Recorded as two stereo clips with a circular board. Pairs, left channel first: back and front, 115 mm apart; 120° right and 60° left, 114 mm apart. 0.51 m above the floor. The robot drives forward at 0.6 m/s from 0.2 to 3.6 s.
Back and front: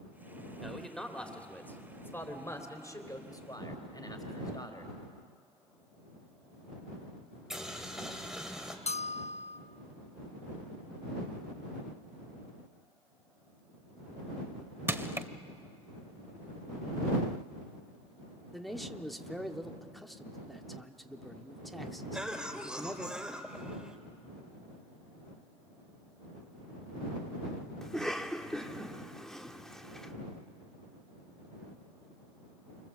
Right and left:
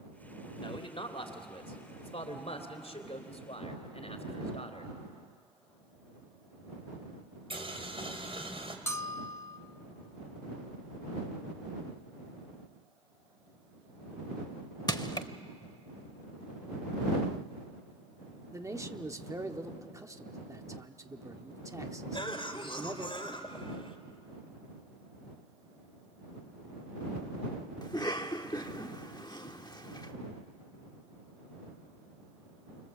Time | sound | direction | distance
0.6 | a man speaking | 90° right | 2.5 m
7.5 | boiling | 85° left | 2.5 m
8.9 | a bell | 175° left | 0.7 m
14.9 | crushing | 65° right | 0.9 m
18.5 | a man speaking | 95° left | 1.1 m
22.1 | a cough | 85° right | 1.8 m
27.8 | a cough | 95° right | 1.0 m